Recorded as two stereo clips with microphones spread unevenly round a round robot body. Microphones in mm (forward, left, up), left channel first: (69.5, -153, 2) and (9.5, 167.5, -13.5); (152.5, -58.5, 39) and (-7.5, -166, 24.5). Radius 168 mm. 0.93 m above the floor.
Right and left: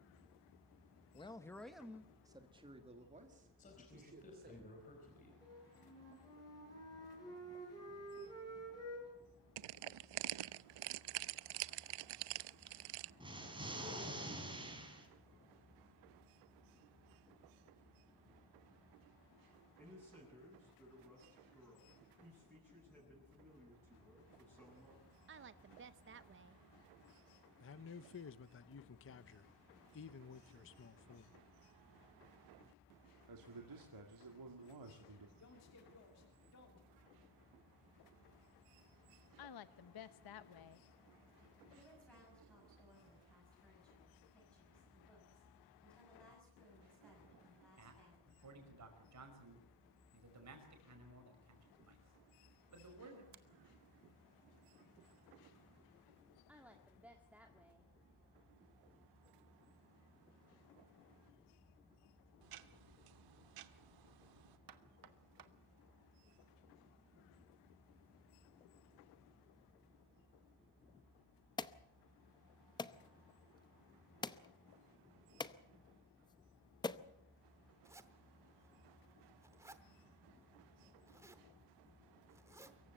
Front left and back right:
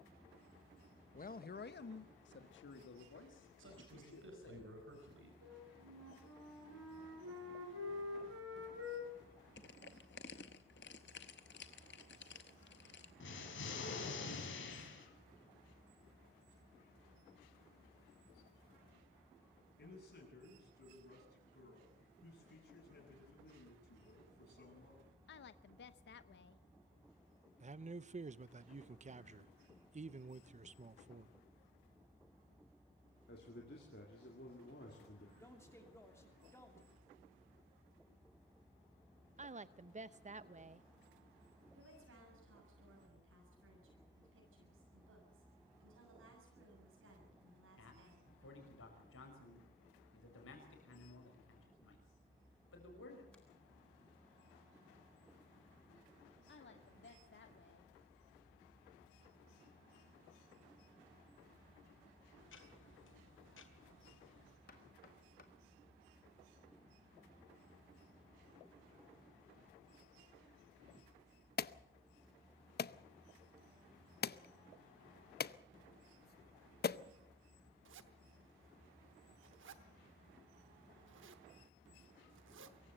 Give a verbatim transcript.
Well, here I am, said a cheery little voice. Such a stupid thing never occurred to me. In the center stood a rustic girl, whose features had been familiar to her for so long. I like them best that way. Have no fears but that you can capture, even with your small form. As for the dispatches, it wasn't wise to do. Don't stay yours. Don't. I like them best that way. We went round to talk to Dorothy past furniture, pictures, books, until the last room was found in the last and, according to Doctor Johnson, is a domestic animal that catches mice. But the word I like them best that way.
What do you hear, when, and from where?
1.1 s a man speaking: 10° right, 1.0 m; by 4.6 s 40° left, 3 m
3.6 s a man speaking: 150° right, 4.5 m
5.4 s a flute: 160° right, 8 m
9.6 s crushing: 90° left, 0.5 m
13.2 s an explosion: 25° left, 4.5 m
19.8 s a man speaking: 10° left, 7.5 m
25.3 s a woman speaking: 50° left, 0.7 m
27.6 s a man speaking: 120° right, 0.7 m
33.3 s a man speaking: 85° left, 2 m
35.4 s a man speaking: 45° right, 3 m
39.4 s a woman speaking: 95° right, 0.7 m
41.8 s a woman speaking: 165° right, 6.5 m
47.8 s a man speaking: 65° left, 5.5 m
53.3 s a finger snap: 120° left, 1.2 m
56.5 s a woman speaking: 15° left, 1.9 m
62.4 s ticking: 85° left, 1.2 m
64.7 s knocking: 90° left, 1.3 m
71.6 s an alarm: straight ahead, 0.8 m
77.8 s a zipper: straight behind, 0.9 m